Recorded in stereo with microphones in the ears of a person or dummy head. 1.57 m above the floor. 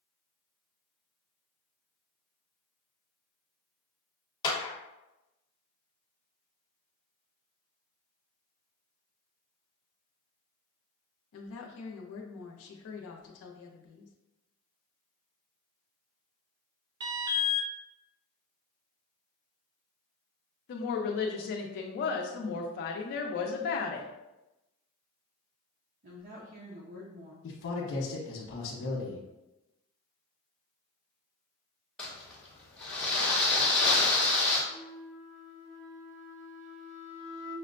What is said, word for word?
And without hearing a word more, she hurried off to tell the other bees. The more religious anything was, the more fighting there was about it. And without hearing a word more, he fought against it as a possibility.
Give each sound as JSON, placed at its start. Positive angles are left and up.
{"t": 4.4, "sound": "a clap", "side_deg": 25, "distance_m": 1.0}
{"t": 11.3, "sound": "a woman speaking", "side_deg": 75, "distance_m": 0.7}
{"t": 17.0, "sound": "an alarm", "side_deg": -25, "distance_m": 0.7}
{"t": 20.7, "sound": "a woman speaking", "side_deg": 40, "distance_m": 0.5}
{"t": 26.0, "sound": "a woman speaking", "side_deg": -40, "distance_m": 0.6}
{"t": 27.4, "sound": "a man speaking", "side_deg": 70, "distance_m": 1.0}
{"t": 32.0, "sound": "crumpling", "side_deg": 5, "distance_m": 1.2}
{"t": 34.7, "sound": "a flute", "side_deg": -60, "distance_m": 1.3}